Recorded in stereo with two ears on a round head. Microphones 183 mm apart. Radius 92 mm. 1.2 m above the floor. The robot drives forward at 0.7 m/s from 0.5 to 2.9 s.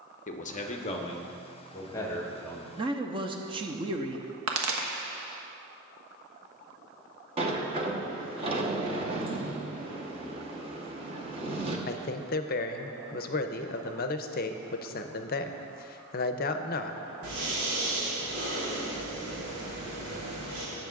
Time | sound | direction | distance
0.3 | a man speaking | 40° left (ahead or behind) | 0.7 m
2.8 | a man speaking | 25° right (ahead or behind) | 0.6 m
4.5 | a pop | 85° right | 1.2 m
7.4 | a sliding door | 30° right (ahead or behind) | 0.9 m
11.9 | a man speaking | 45° left (ahead or behind) | 0.5 m
17.2 | breathing | 75° right (ahead or behind) | 3 m